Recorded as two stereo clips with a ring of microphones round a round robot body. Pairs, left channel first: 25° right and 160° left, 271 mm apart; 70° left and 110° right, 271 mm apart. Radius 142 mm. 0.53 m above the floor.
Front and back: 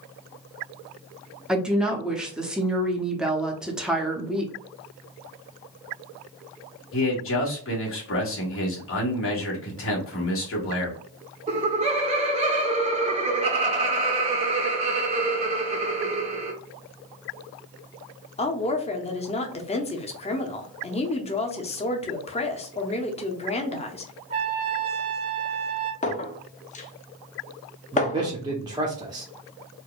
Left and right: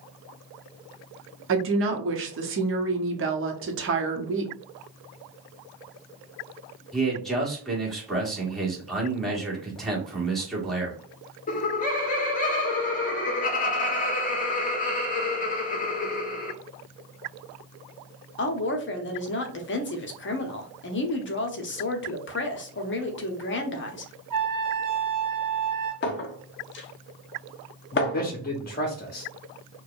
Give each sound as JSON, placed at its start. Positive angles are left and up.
{"t": 1.5, "sound": "a woman speaking", "azimuth_deg": -115, "distance_m": 1.0}
{"t": 6.9, "sound": "a man speaking", "azimuth_deg": -20, "distance_m": 1.6}
{"t": 11.5, "sound": "laughter", "azimuth_deg": 105, "distance_m": 0.8}
{"t": 18.4, "sound": "a woman speaking", "azimuth_deg": 40, "distance_m": 0.9}
{"t": 24.3, "sound": "a trumpet", "azimuth_deg": -145, "distance_m": 1.9}
{"t": 26.0, "sound": "a clink", "azimuth_deg": 35, "distance_m": 0.7}
{"t": 27.9, "sound": "a man speaking", "azimuth_deg": 95, "distance_m": 0.8}